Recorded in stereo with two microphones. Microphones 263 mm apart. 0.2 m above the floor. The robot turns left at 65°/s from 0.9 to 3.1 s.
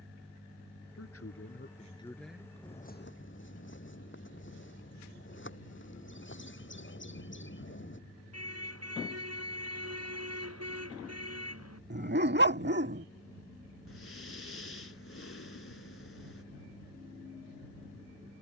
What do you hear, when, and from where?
1.0 s a man speaking: 85° left; by 2.7 s 25° right
2.6 s a bird: 165° left; by 8.0 s 130° left
8.3 s a car horn: 70° right (ahead or behind)
11.9 s a dog barking: 40° right (ahead or behind)
13.9 s breathing: 55° left (ahead or behind)